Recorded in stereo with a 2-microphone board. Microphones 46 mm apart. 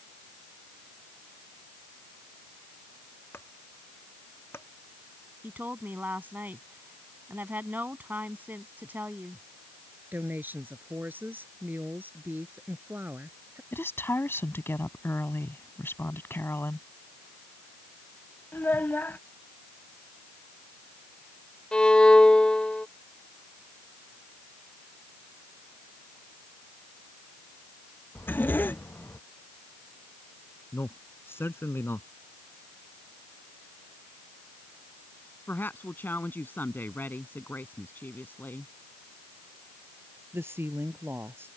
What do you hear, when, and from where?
3.3 s a clunk: 70° left (ahead or behind)
5.4 s a woman speaking: 45° right (ahead or behind)
10.1 s a woman speaking: 50° right (ahead or behind)
13.7 s a woman speaking: 65° left (ahead or behind)
18.5 s a child speaking: 50° left (ahead or behind)
21.7 s a violin: 20° left (ahead or behind)
28.1 s a zipper: 50° left (ahead or behind)
30.7 s a man speaking: 70° left (ahead or behind)
35.5 s a woman speaking: 55° left (ahead or behind)
40.3 s a woman speaking: 65° right (ahead or behind)